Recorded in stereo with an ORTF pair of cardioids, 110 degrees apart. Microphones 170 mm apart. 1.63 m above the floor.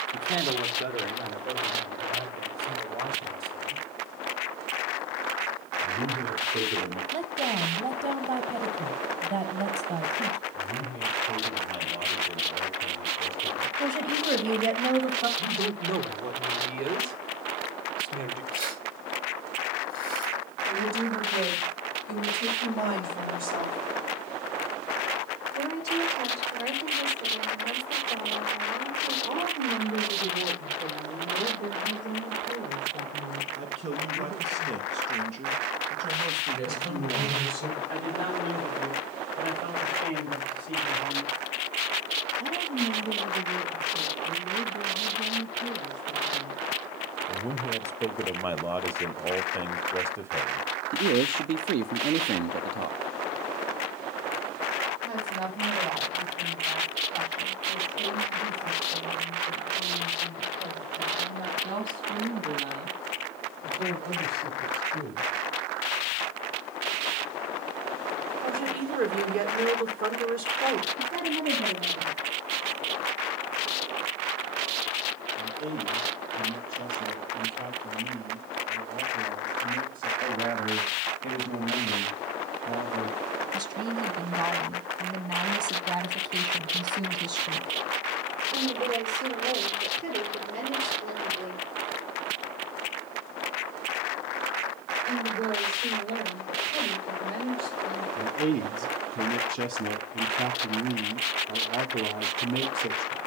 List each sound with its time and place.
0.1 s a man speaking: 70° right, 1.1 m; by 3.8 s 65° right, 5 m
5.8 s a man speaking: 55° right, 6.5 m
7.1 s a woman speaking: 40° right, 1.5 m
10.5 s a man speaking: 60° right, 7 m
13.8 s a woman speaking: 55° right, 2.5 m
15.4 s a man speaking: 60° right, 1.5 m
18.5 s keys jangling: 60° right, 4.5 m
20.7 s a woman speaking: 55° right, 3.5 m
25.6 s a woman speaking: 70° right, 3 m
29.3 s a woman speaking: 50° right, 7 m
33.5 s a man speaking: 40° right, 2.5 m
36.5 s a man speaking: 65° right, 5 m
37.9 s a man speaking: 70° right, 6.5 m
42.4 s a woman speaking: 40° right, 2.5 m
47.3 s a man speaking: 15° right, 0.7 m
50.9 s a man speaking: 60° right, 0.5 m
55.0 s a woman speaking: 65° right, 6 m
61.6 s a woman speaking: 50° right, 3 m
63.6 s a man speaking: 60° right, 6 m
68.4 s a woman speaking: 60° right, 1.6 m
71.0 s a woman speaking: 50° right, 3.5 m
75.4 s a man speaking: 55° right, 3 m
80.2 s a man speaking: 55° right, 2.5 m
83.5 s a woman speaking: 25° right, 1.1 m
88.5 s a woman speaking: 50° right, 5 m
95.1 s a woman speaking: 65° right, 5.5 m
98.2 s a man speaking: 55° right, 1.0 m